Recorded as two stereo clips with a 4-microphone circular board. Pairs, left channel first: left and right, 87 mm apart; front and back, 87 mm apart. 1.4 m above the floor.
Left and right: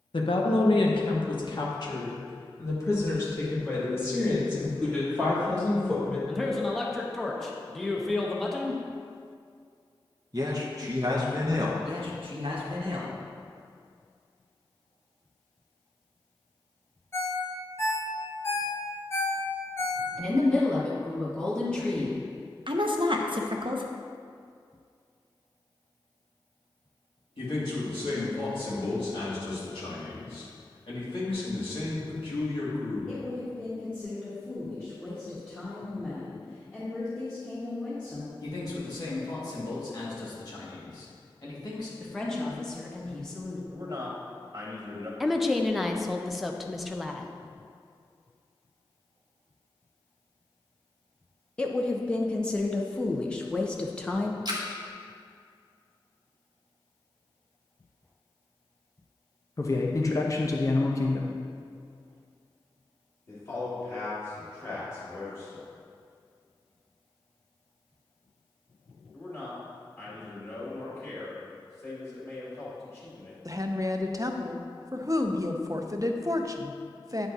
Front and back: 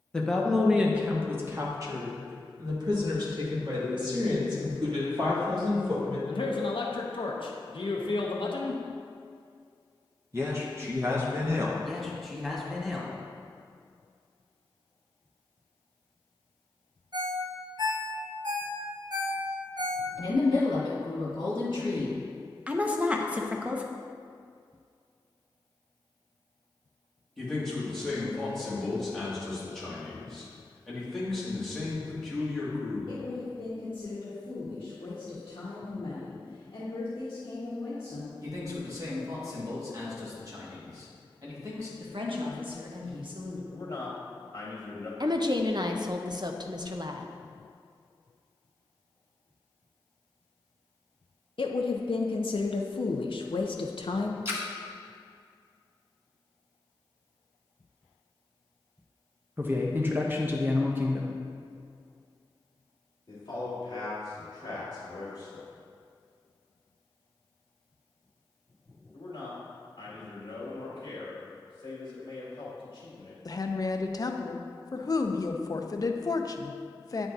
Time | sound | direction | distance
0.1 | a woman speaking | 80° left | 1.0 m
6.3 | a man speaking | 5° left | 0.7 m
10.3 | a man speaking | 125° right | 0.7 m
11.8 | a man speaking | 90° right | 1.4 m
17.1 | a ringtone | 150° left | 1.0 m
20.2 | a woman speaking | 15° left | 2.5 m
22.7 | a woman speaking | 105° right | 0.7 m
27.4 | a man speaking | 85° left | 2 m
33.1 | a woman speaking | 10° left | 1.4 m
38.4 | a man speaking | 130° left | 1.7 m
42.0 | a woman speaking | 175° left | 1.2 m
43.7 | a man speaking | 45° right | 1.0 m
45.2 | a woman speaking | straight behind | 0.5 m
51.6 | a woman speaking | 10° left | 0.5 m
54.5 | a splash | 120° right | 0.9 m
59.6 | a man speaking | 125° left | 0.6 m
63.3 | a man speaking | 35° left | 2.5 m
69.1 | a man speaking | 30° left | 2.5 m
73.5 | a woman speaking | 45° right | 0.5 m